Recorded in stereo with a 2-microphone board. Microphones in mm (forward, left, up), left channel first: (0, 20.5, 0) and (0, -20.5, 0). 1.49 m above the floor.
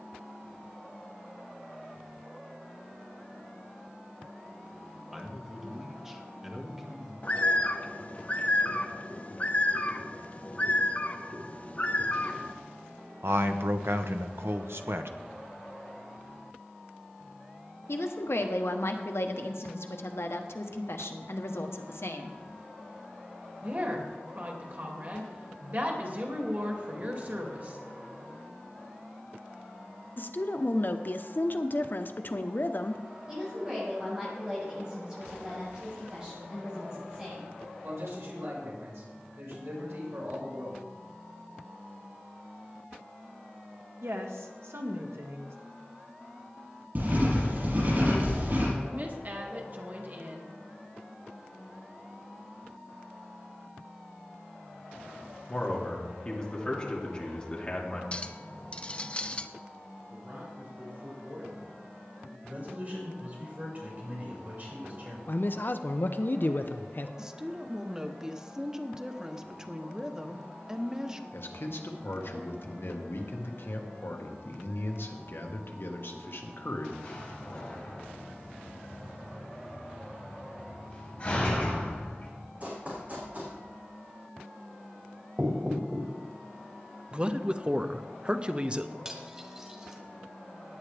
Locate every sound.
5.1 s a man speaking: 10° right (ahead or behind), 1.6 m
7.2 s a bird: 35° left (ahead or behind), 0.7 m
13.2 s a man speaking: 65° right (ahead or behind), 0.9 m
17.9 s a woman speaking: 75° left (ahead or behind), 1.2 m
23.6 s a woman speaking: 45° right (ahead or behind), 2.5 m
30.2 s a woman speaking: 50° left (ahead or behind), 0.8 m
33.3 s a woman speaking: 15° right (ahead or behind), 6.5 m
37.8 s a man speaking: 75° right (ahead or behind), 5 m
44.0 s a woman speaking: 85° right, 1.6 m
47.0 s writing: 45° right (ahead or behind), 6.5 m
48.9 s a woman speaking: 40° right (ahead or behind), 1.6 m
55.5 s a man speaking: 20° left (ahead or behind), 2.5 m
58.1 s a clink: 25° left (ahead or behind), 0.6 m
60.1 s a man speaking: 40° right (ahead or behind), 6.5 m
62.4 s a man speaking: 40° right (ahead or behind), 5.5 m
65.3 s a man speaking: 50° left (ahead or behind), 0.6 m
67.2 s a woman speaking: 15° right (ahead or behind), 0.9 m
71.3 s a man speaking: 60° left (ahead or behind), 1.5 m
77.0 s a door slam: 25° left (ahead or behind), 6.5 m
82.6 s running footsteps: 35° right (ahead or behind), 4 m
85.4 s knocking: 35° right (ahead or behind), 2.0 m
87.1 s a man speaking: 25° right (ahead or behind), 0.7 m
89.0 s cutlery clinking: 15° right (ahead or behind), 1.6 m